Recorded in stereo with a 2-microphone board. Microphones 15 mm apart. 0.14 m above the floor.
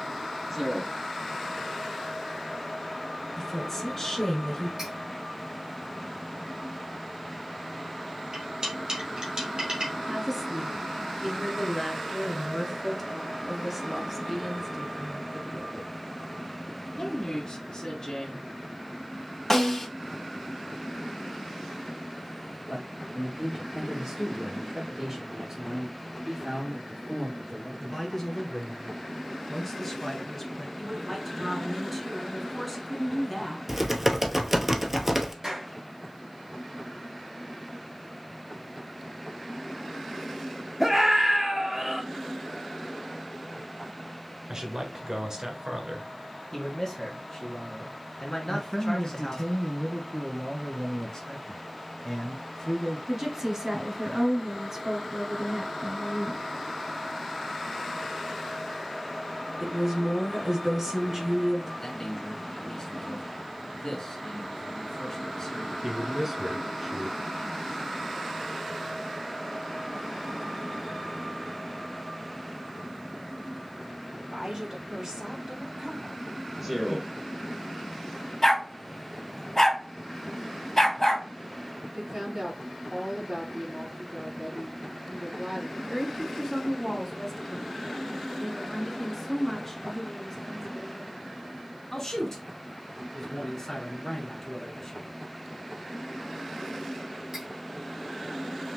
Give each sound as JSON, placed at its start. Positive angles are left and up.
{"t": 0.5, "sound": "a man speaking", "side_deg": -15, "distance_m": 1.7}
{"t": 3.4, "sound": "a woman speaking", "side_deg": 20, "distance_m": 1.7}
{"t": 4.8, "sound": "cutlery clinking", "side_deg": -35, "distance_m": 3.0}
{"t": 8.3, "sound": "cutlery clinking", "side_deg": -45, "distance_m": 2.5}
{"t": 10.1, "sound": "a woman speaking", "side_deg": -15, "distance_m": 1.3}
{"t": 17.0, "sound": "a woman speaking", "side_deg": 30, "distance_m": 1.7}
{"t": 19.5, "sound": "a snare drum", "side_deg": 15, "distance_m": 1.7}
{"t": 22.7, "sound": "a man speaking", "side_deg": -40, "distance_m": 3.0}
{"t": 27.8, "sound": "a man speaking", "side_deg": 10, "distance_m": 2.0}
{"t": 30.8, "sound": "a woman speaking", "side_deg": -5, "distance_m": 1.5}
{"t": 33.7, "sound": "typing on a keyboard", "side_deg": -15, "distance_m": 0.8}
{"t": 35.4, "sound": "a clap", "side_deg": -35, "distance_m": 2.5}
{"t": 40.8, "sound": "a scream", "side_deg": -20, "distance_m": 2.5}
{"t": 44.5, "sound": "a man speaking", "side_deg": -45, "distance_m": 1.4}
{"t": 46.5, "sound": "a man speaking", "side_deg": 25, "distance_m": 1.7}
{"t": 48.5, "sound": "a man speaking", "side_deg": 35, "distance_m": 2.0}
{"t": 53.1, "sound": "a woman speaking", "side_deg": -40, "distance_m": 1.8}
{"t": 59.6, "sound": "a woman speaking", "side_deg": -30, "distance_m": 1.4}
{"t": 61.8, "sound": "a man speaking", "side_deg": 30, "distance_m": 1.9}
{"t": 65.8, "sound": "a man speaking", "side_deg": -25, "distance_m": 1.3}
{"t": 74.2, "sound": "a woman speaking", "side_deg": -40, "distance_m": 3.0}
{"t": 76.6, "sound": "a man speaking", "side_deg": -15, "distance_m": 2.5}
{"t": 78.4, "sound": "a dog barking", "side_deg": 20, "distance_m": 1.6}
{"t": 82.0, "sound": "a woman speaking", "side_deg": -40, "distance_m": 3.5}
{"t": 85.8, "sound": "a woman speaking", "side_deg": 10, "distance_m": 1.8}
{"t": 91.9, "sound": "a man speaking", "side_deg": 20, "distance_m": 1.1}
{"t": 97.3, "sound": "cutlery clinking", "side_deg": -20, "distance_m": 4.0}